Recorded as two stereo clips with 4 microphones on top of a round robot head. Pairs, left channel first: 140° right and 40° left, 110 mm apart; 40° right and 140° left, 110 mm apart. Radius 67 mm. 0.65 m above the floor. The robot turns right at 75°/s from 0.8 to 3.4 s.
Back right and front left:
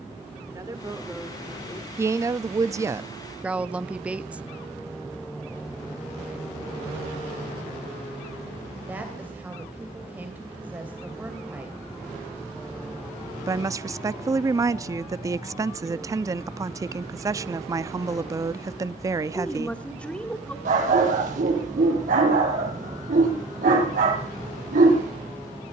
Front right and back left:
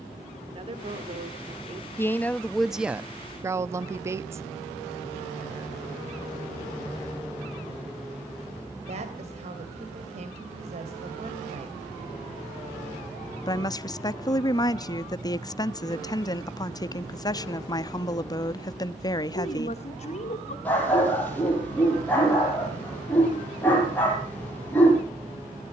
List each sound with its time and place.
0.5 s a woman speaking: 100° left, 1.8 m; by 1.9 s straight behind, 1.8 m
2.0 s a woman speaking: straight ahead, 0.6 m; by 4.4 s 110° left, 0.6 m
8.9 s a woman speaking: 115° left, 2.5 m
13.5 s a woman speaking: 5° right, 0.9 m
19.3 s a woman speaking: 60° right, 3 m
20.6 s a dog barking: 35° left, 6 m